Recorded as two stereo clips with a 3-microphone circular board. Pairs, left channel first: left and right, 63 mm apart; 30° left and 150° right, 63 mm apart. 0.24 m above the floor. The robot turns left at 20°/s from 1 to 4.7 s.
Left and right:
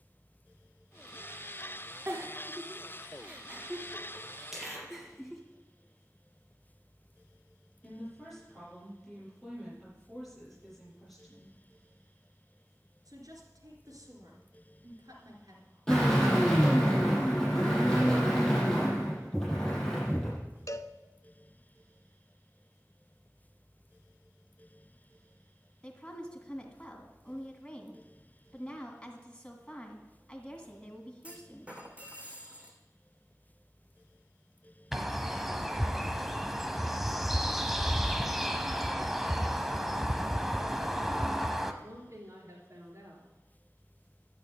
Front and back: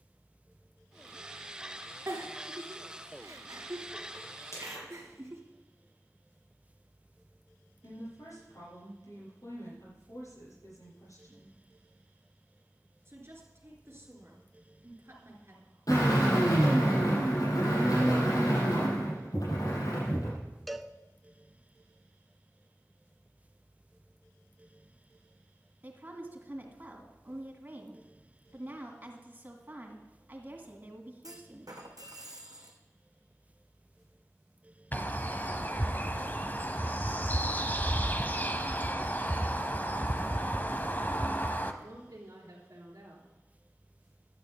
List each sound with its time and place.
2.1 s a giggle: 125° right, 2.5 m; by 5.4 s 175° right, 2.5 m
4.5 s crushing: 5° right, 6 m; by 4.8 s 10° right, 6 m
7.8 s a woman speaking: straight ahead, 6.5 m
13.1 s a woman speaking: 100° right, 3.5 m
15.9 s a drill: 10° left, 8.5 m
20.7 s a cowbell: 120° left, 0.6 m
25.8 s a woman speaking: 160° left, 2 m
31.2 s a clunk: 160° right, 2.5 m
34.9 s a bird: 5° right, 0.9 m
41.8 s a woman speaking: 125° right, 2.5 m